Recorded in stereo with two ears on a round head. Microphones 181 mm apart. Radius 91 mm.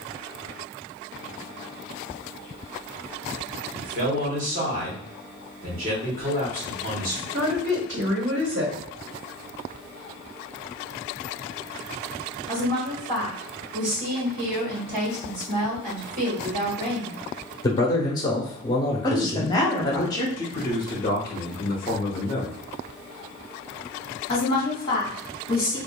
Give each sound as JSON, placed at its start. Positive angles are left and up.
{"t": 3.7, "sound": "a man speaking", "side_deg": -45, "distance_m": 1.3}
{"t": 7.3, "sound": "a woman speaking", "side_deg": -65, "distance_m": 1.5}
{"t": 12.5, "sound": "a woman speaking", "side_deg": -60, "distance_m": 1.7}
{"t": 17.6, "sound": "a man speaking", "side_deg": 20, "distance_m": 1.0}
{"t": 19.0, "sound": "a woman speaking", "side_deg": 20, "distance_m": 0.8}
{"t": 20.4, "sound": "a man speaking", "side_deg": 20, "distance_m": 0.8}
{"t": 24.3, "sound": "a woman speaking", "side_deg": 30, "distance_m": 1.4}